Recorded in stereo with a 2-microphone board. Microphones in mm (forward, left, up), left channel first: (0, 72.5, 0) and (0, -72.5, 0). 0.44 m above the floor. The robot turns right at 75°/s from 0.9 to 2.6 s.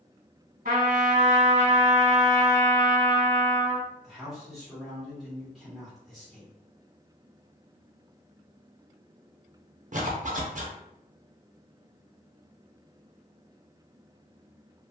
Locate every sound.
0.7 s a trumpet: 100° right, 1.8 m; by 3.9 s 25° left, 1.8 m
4.0 s a man speaking: centre (ahead or behind), 1.5 m
9.9 s a zipper: 55° right (ahead or behind), 0.6 m